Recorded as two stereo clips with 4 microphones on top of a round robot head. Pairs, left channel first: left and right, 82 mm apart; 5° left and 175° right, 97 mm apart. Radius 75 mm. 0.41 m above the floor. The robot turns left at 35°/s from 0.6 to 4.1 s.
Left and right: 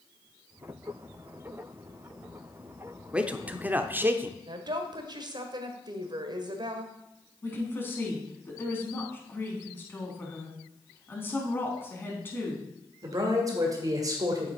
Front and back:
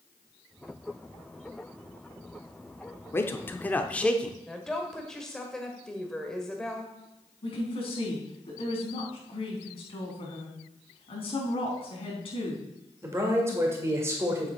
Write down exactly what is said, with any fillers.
Rachel took it up, shaking. Now don't put yourself in a fever, Isabel. We can foresee that there is much grief in store for her, and some rocks ahead too. The brides were to be escorted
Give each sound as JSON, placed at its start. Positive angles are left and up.
{"t": 3.1, "sound": "a man speaking", "azimuth_deg": -25, "distance_m": 0.8}
{"t": 4.5, "sound": "a woman speaking", "azimuth_deg": -80, "distance_m": 1.4}
{"t": 7.4, "sound": "a woman speaking", "azimuth_deg": 30, "distance_m": 4.0}
{"t": 13.0, "sound": "a man speaking", "azimuth_deg": -120, "distance_m": 2.0}